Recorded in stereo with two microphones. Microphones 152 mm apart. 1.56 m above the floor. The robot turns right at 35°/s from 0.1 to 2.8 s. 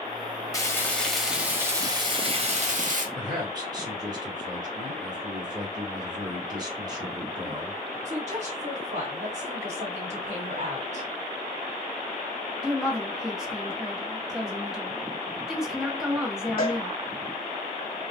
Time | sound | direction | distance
0.5 | frying | 160° left | 0.7 m
3.1 | a man speaking | 25° right (ahead or behind) | 1.1 m
8.1 | a woman speaking | 50° right (ahead or behind) | 1.2 m
12.6 | a woman speaking | 5° right (ahead or behind) | 1.1 m
16.6 | a cowbell | 65° left (ahead or behind) | 0.9 m